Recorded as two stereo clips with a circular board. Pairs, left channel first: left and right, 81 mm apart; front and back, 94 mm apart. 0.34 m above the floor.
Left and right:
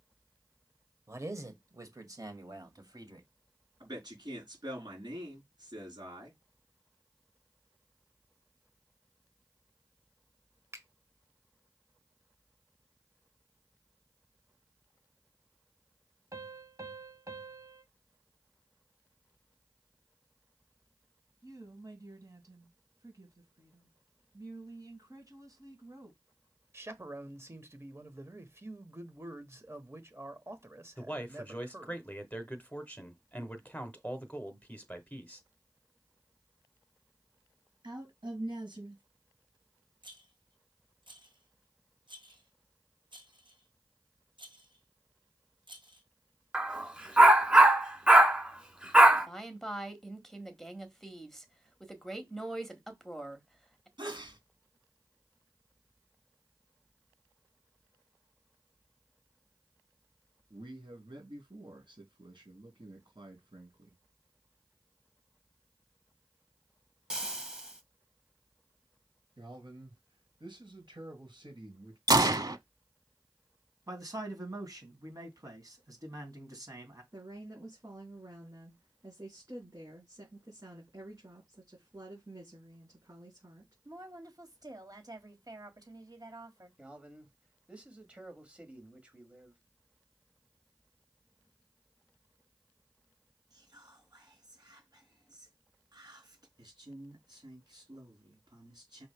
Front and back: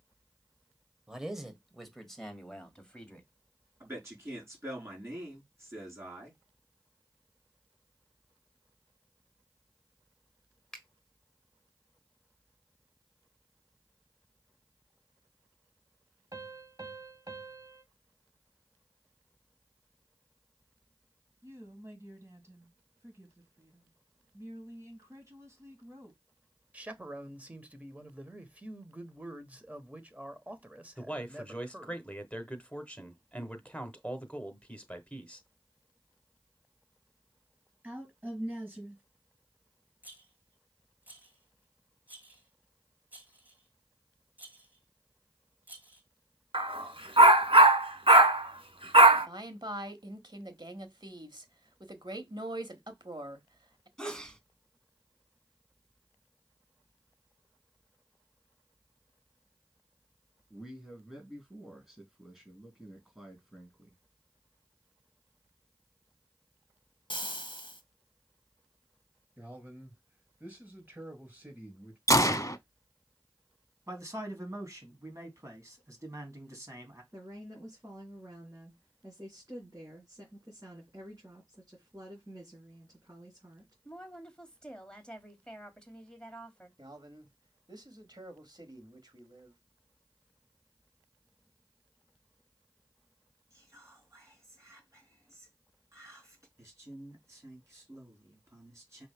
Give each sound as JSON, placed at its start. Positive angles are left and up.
{"t": 1.1, "sound": "a man speaking", "azimuth_deg": -100, "distance_m": 1.6}
{"t": 3.8, "sound": "a man speaking", "azimuth_deg": -120, "distance_m": 5.0}
{"t": 10.7, "sound": "a finger snap", "azimuth_deg": -80, "distance_m": 1.4}
{"t": 16.3, "sound": "a piano", "azimuth_deg": -130, "distance_m": 0.9}
{"t": 21.4, "sound": "a woman speaking", "azimuth_deg": -125, "distance_m": 3.0}
{"t": 26.7, "sound": "a man speaking", "azimuth_deg": -115, "distance_m": 1.1}
{"t": 31.0, "sound": "a man speaking", "azimuth_deg": 55, "distance_m": 0.9}
{"t": 37.8, "sound": "a woman speaking", "azimuth_deg": -110, "distance_m": 5.5}
{"t": 40.0, "sound": "a rattle", "azimuth_deg": -105, "distance_m": 2.5}
{"t": 46.5, "sound": "a dog barking", "azimuth_deg": -170, "distance_m": 1.6}
{"t": 49.3, "sound": "a woman speaking", "azimuth_deg": 175, "distance_m": 1.3}
{"t": 54.0, "sound": "a sneeze", "azimuth_deg": -80, "distance_m": 2.5}
{"t": 60.5, "sound": "a man speaking", "azimuth_deg": -100, "distance_m": 4.0}
{"t": 67.1, "sound": "frying", "azimuth_deg": -10, "distance_m": 1.2}
{"t": 69.4, "sound": "a man speaking", "azimuth_deg": -110, "distance_m": 5.5}
{"t": 72.1, "sound": "a gunshot", "azimuth_deg": -55, "distance_m": 0.7}
{"t": 73.9, "sound": "a man speaking", "azimuth_deg": -125, "distance_m": 3.0}
{"t": 77.1, "sound": "a woman speaking", "azimuth_deg": -130, "distance_m": 4.0}
{"t": 83.8, "sound": "a woman speaking", "azimuth_deg": -80, "distance_m": 2.0}
{"t": 86.8, "sound": "a man speaking", "azimuth_deg": -160, "distance_m": 1.8}
{"t": 93.5, "sound": "whispering", "azimuth_deg": -125, "distance_m": 4.0}
{"t": 96.6, "sound": "a man speaking", "azimuth_deg": -120, "distance_m": 5.5}